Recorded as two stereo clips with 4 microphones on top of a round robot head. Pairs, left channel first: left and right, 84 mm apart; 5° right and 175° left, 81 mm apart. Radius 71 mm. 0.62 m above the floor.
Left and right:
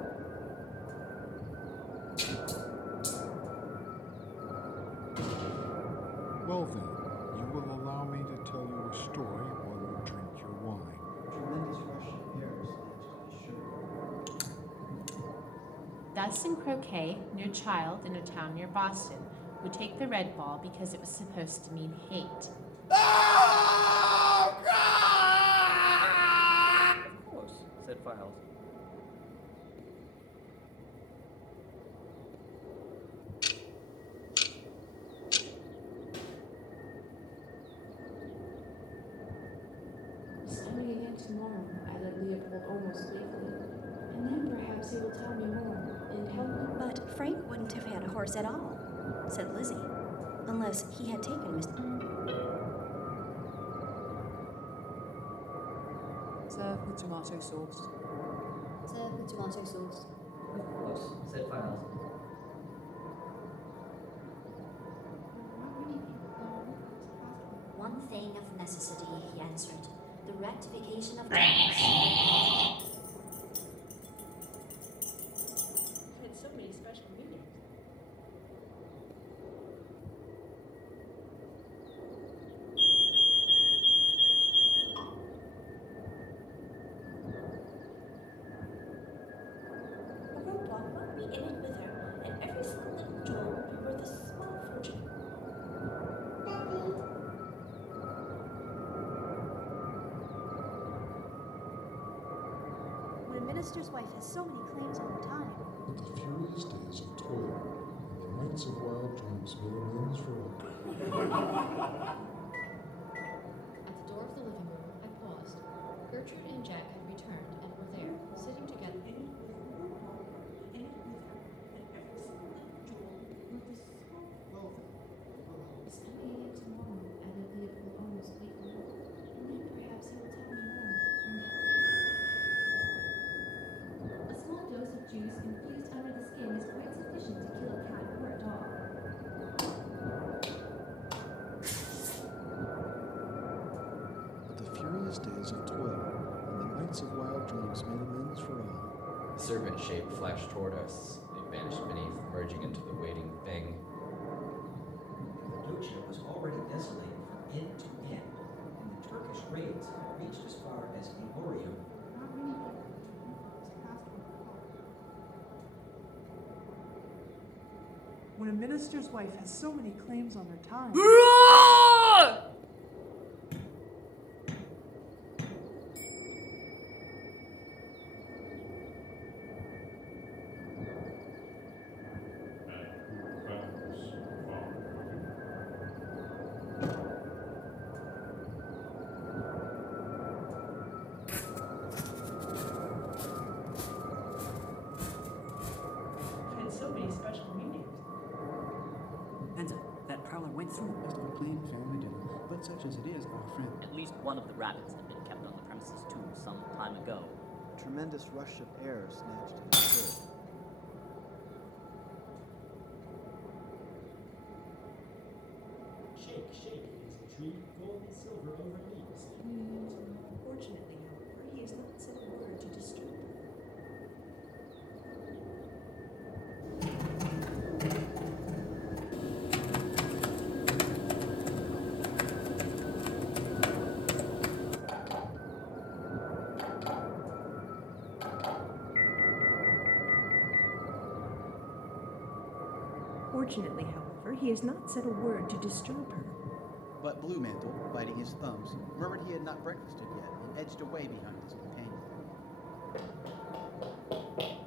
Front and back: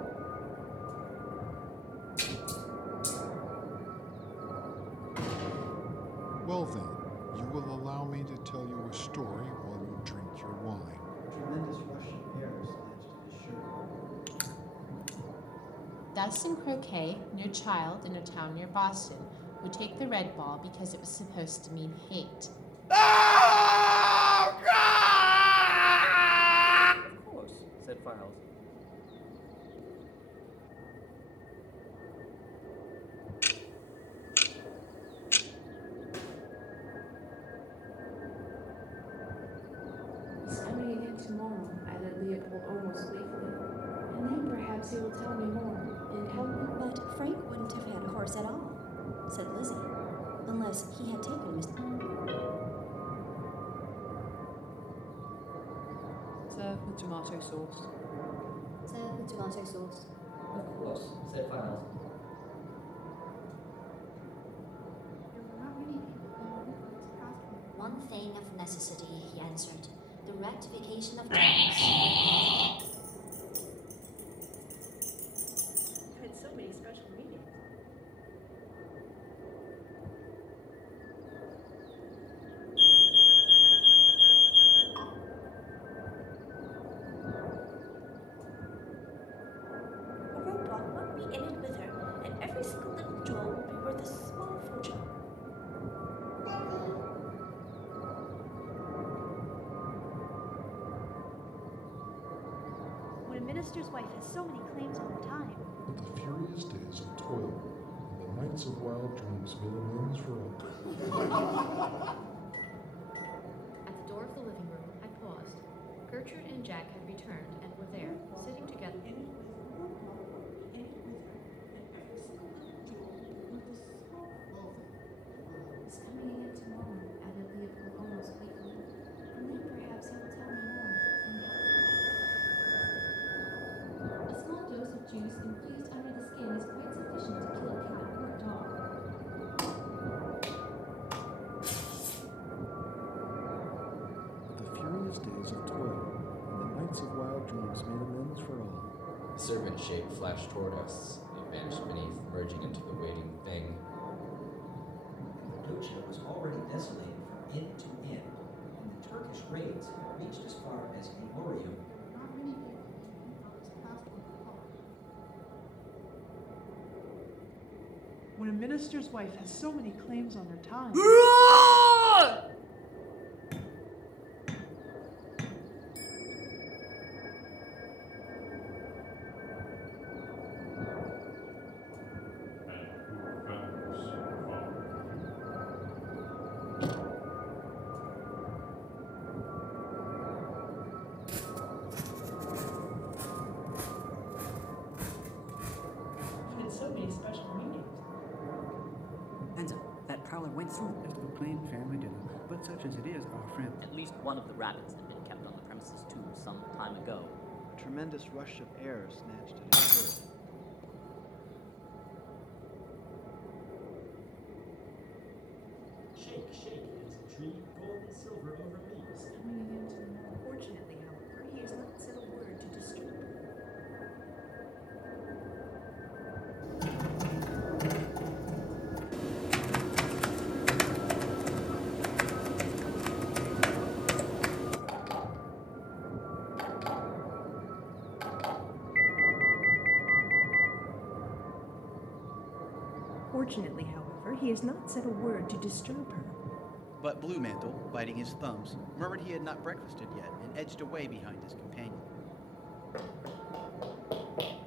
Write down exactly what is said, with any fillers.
Well then, you will allow me to tell you a story while you drink your wine. Tremendous Russian pears next to the sugar. Dice and croquet knew a child in a town near Boston who would take the red ball because it was supposed to mean hate. Oh, God! Of course, said Files. Tomorrow, added Leopold almost gleefully, and then perhaps he will tell me more and help me. But Frank wouldn't have had a horse at all, said Lizzie, unless he had taken Mister Serve with tomato sauce. Serve with tomato sauce. Of course, said Files. One thing of necessity, he answered. The rectification of tax. I've had so many special meetings. A roadblock won't be in it with her, and every single little jewel will be worth a small fortune. A minister's wife has so many claims all the time. But the furious days of toil and the nights of wild dreams will remain forever. At the door of the living room, I paused. Gertrude and Jack had returned and were there, sitting together. It's coming again tomorrow, added Leopold almost gleefully. And then perhaps he will tell me more. A small dose of juice infused under the skin is quite sufficient to kill a cat or a dog. But the furious days of toil and the nights of wild dreams made amends for all. A serpent shape flashed toward us. It vanished beneath, merging into the waiting thing. The loggia was already desolated from end to end, and the Turkish raids had reached as far as Liborio. When a minister's wife has so many claims on her time. But such as it is, our friend. At least one of the rabbits had been kept on the premises too some time ago. A tremendous rush of air snatched at his shirt. Shake, shake, hazel tree, gold and silver over leaves. Fortunately, however, he has not said a word to disturb her. Fortunately, however, he has not said a word to disturb her. But Blue Mantle, biting his thumbs, murmured he had not breakfasted yet and edged away behind his companion.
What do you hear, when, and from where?
2.2 s a splash: 60° left, 5.5 m
5.2 s a gunshot: 65° left, 5 m
6.5 s a man speaking: 100° left, 0.5 m
11.2 s a man speaking: 35° left, 5.5 m
14.3 s crushing: 65° left, 1.3 m
16.1 s a woman speaking: 25° right, 1.1 m
22.9 s a scream: 70° left, 2.0 m
27.0 s a man speaking: 45° right, 1.2 m
33.4 s ticking: 55° left, 0.6 m
36.1 s a snare drum: 55° left, 3.5 m
40.4 s a woman speaking: 110° left, 2.5 m
46.7 s a woman speaking: 170° left, 1.7 m
51.8 s a ringtone: 60° left, 7.5 m
56.5 s a woman speaking: 65° right, 1.0 m
58.9 s a woman speaking: 115° left, 2 m
60.5 s a man speaking: 20° right, 5.5 m
65.3 s a woman speaking: 60° left, 6.5 m
67.7 s a woman speaking: 30° left, 3 m
71.3 s a scream: 35° right, 2.5 m
72.8 s keys jangling: 115° left, 2.5 m
76.1 s a woman speaking: 110° left, 2.5 m
82.8 s a fire alarm: 80° left, 4 m
85.0 s dripping: 60° left, 7 m
90.3 s a woman speaking: 85° left, 3.5 m
96.5 s a child speaking: 45° left, 8.5 m
103.3 s a woman speaking: 80° right, 1.1 m
105.9 s a man speaking: 100° left, 2.5 m
110.6 s laughter: 25° left, 1.9 m
112.5 s a microwave: 15° left, 3.5 m
113.9 s a woman speaking: 65° left, 2.5 m
117.9 s a woman speaking: 80° left, 4 m
119.7 s a woman speaking: 30° left, 7.5 m
124.5 s a man speaking: 30° left, 7.5 m
125.8 s a woman speaking: 55° left, 6 m
130.5 s a flute: 35° left, 1.7 m
134.3 s a woman speaking: 20° left, 6.5 m
139.6 s a clap: 105° left, 2.5 m
141.6 s tearing paper: 25° right, 3 m
144.5 s a man speaking: 5° left, 0.9 m
149.3 s a man speaking: 10° left, 2.5 m
155.4 s a man speaking: 35° left, 6.5 m
161.9 s a woman speaking: 30° left, 5.5 m
168.4 s a woman speaking: 75° right, 1.2 m
170.9 s a shout: 150° right, 0.8 m
173.5 s hammering: 85° left, 4.5 m
175.9 s a bell: 35° left, 4 m
182.7 s a man speaking: 40° left, 5 m
186.8 s a thud: 30° left, 0.7 m
191.3 s footsteps: 160° left, 0.9 m; by 196.3 s 100° left, 4 m
196.4 s a woman speaking: 5° left, 4.5 m
199.6 s a man speaking: 35° left, 1.2 m
201.0 s a man speaking: 105° left, 1.1 m
203.8 s a man speaking: 45° right, 0.9 m
207.7 s a man speaking: 80° right, 0.6 m
209.7 s breaking glass: 40° left, 2.5 m
216.2 s a man speaking: 90° left, 6.5 m
219.1 s a woman speaking: 80° left, 7.5 m
220.4 s a woman speaking: 65° left, 3 m
226.6 s typing on a keyboard: 35° left, 8.5 m
229.1 s typing on a keyboard: 80° left, 0.7 m
234.9 s an alarm clock: 90° left, 6 m
238.9 s an alarm: 90° left, 3.5 m
243.3 s a woman speaking: 50° right, 0.7 m
247.0 s a man speaking: 85° left, 0.8 m
252.9 s running footsteps: 55° left, 2 m; by 254.5 s 40° left, 4 m